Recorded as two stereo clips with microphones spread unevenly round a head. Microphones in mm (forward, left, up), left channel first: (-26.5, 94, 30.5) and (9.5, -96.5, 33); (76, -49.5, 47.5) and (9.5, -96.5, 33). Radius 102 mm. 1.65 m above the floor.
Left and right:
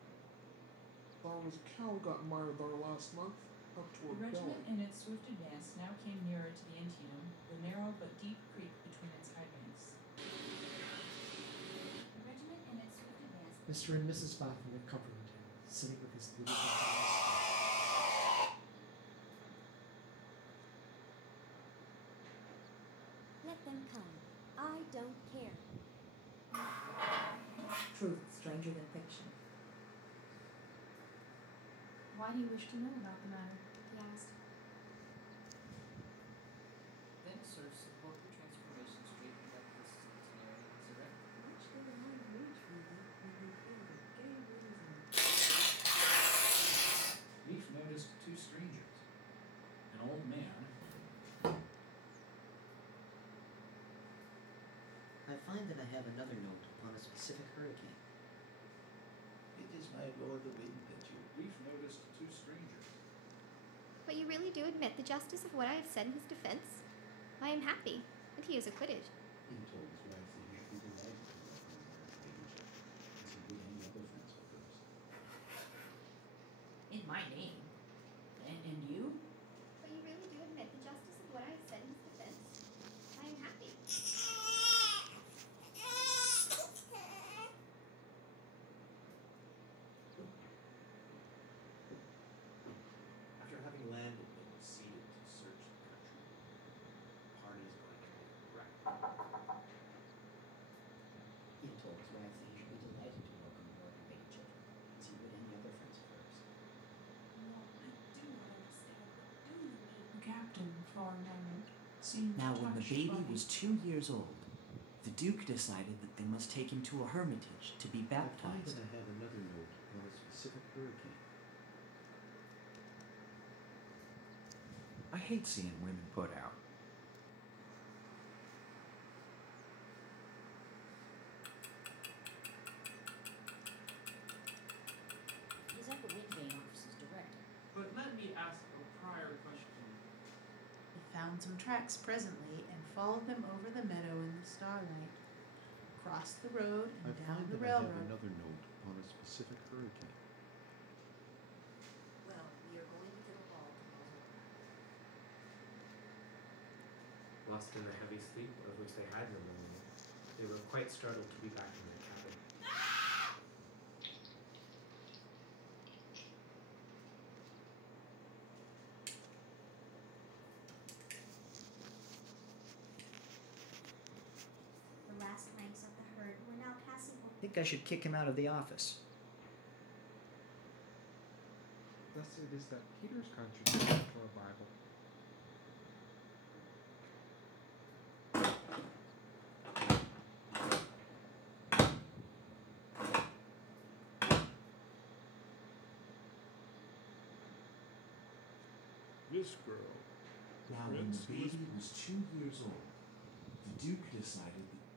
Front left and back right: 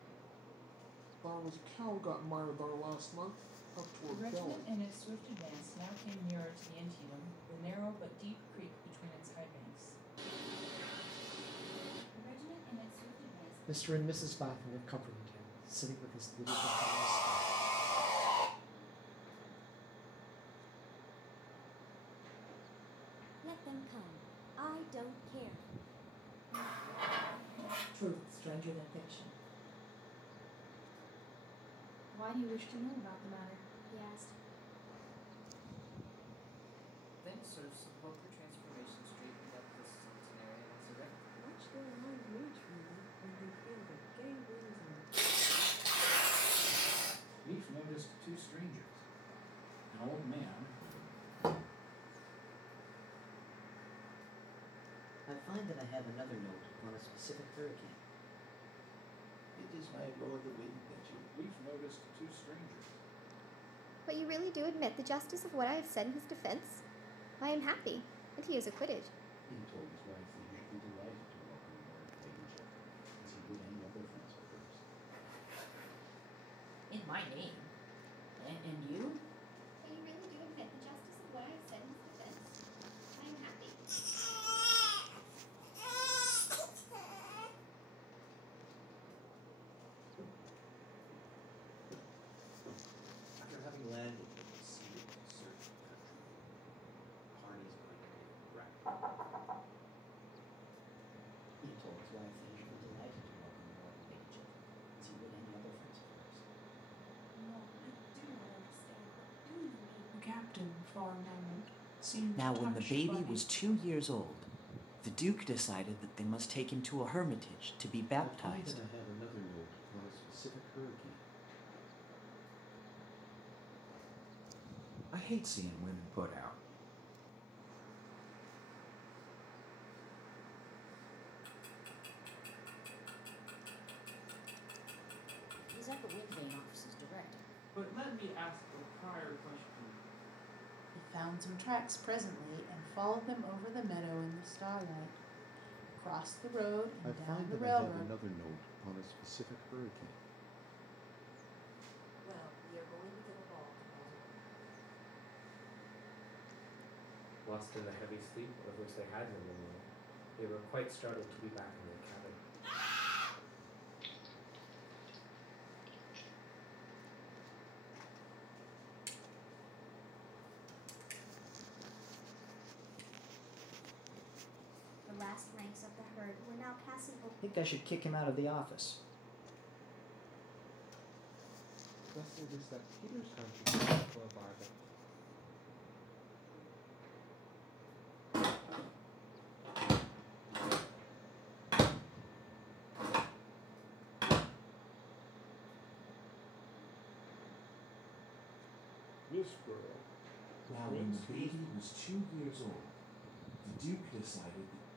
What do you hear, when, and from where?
1.2 s a woman speaking: 125° right, 0.6 m
4.1 s a woman speaking: 155° left, 5 m
10.2 s a bird: 105° right, 1.1 m
12.1 s a woman speaking: 105° left, 2.5 m
13.7 s a man speaking: 60° right, 1.2 m
16.5 s sawing: 50° left, 1.0 m
23.4 s a woman speaking: 135° right, 0.6 m
26.5 s a running tap: 160° right, 1.7 m
27.9 s a woman speaking: 160° right, 1.5 m
32.1 s a woman speaking: 170° left, 3.5 m
37.2 s a man speaking: 25° right, 2.5 m
41.4 s a woman speaking: 60° right, 1.4 m
45.1 s tearing paper: 165° left, 1.5 m
47.4 s a man speaking: 125° left, 3 m
50.8 s a doorbell: 110° right, 1.2 m
55.3 s a man speaking: 130° left, 1.5 m
59.5 s a man speaking: 155° left, 3 m
61.3 s a man speaking: 135° left, 3.5 m
64.1 s a woman speaking: 95° right, 0.7 m
69.5 s a man speaking: 145° left, 4 m
75.1 s a zipper: 155° left, 2.5 m
76.9 s a man speaking: 110° right, 1.6 m
79.8 s a woman speaking: 155° right, 1.9 m
83.9 s a baby crying: 55° left, 0.6 m
90.2 s footsteps: 145° left, 3.5 m; by 92.8 s 135° left, 4.5 m
93.4 s a man speaking: 155° left, 4.5 m
98.8 s knocking: 130° left, 3.5 m
101.6 s a man speaking: 140° left, 3.5 m
107.3 s a woman speaking: 130° left, 3 m
110.1 s a woman speaking: 70° right, 2 m
112.4 s a man speaking: 50° right, 0.7 m
118.2 s a man speaking: 55° left, 0.8 m
125.1 s a man speaking: 150° right, 0.6 m
131.4 s ticking: 80° left, 0.6 m
135.7 s a man speaking: 10° right, 1.1 m
137.8 s a man speaking: 120° left, 3 m
140.9 s a woman speaking: 110° right, 1.0 m
147.0 s a man speaking: 95° right, 0.5 m
152.2 s a woman speaking: 120° left, 3.5 m
157.4 s a man speaking: 75° left, 1.6 m
162.6 s a scream: 140° left, 4.5 m
164.0 s keys jangling: 65° left, 0.5 m
169.1 s a crack: 95° right, 1.8 m
175.1 s a woman speaking: 75° right, 1.5 m
177.4 s a man speaking: 55° left, 0.6 m
182.1 s a man speaking: 135° left, 0.5 m
183.7 s a door slam: 90° left, 0.6 m
188.3 s a door slam: 175° left, 0.6 m
199.3 s a man speaking: 70° left, 0.5 m
200.7 s a man speaking: 100° left, 1.0 m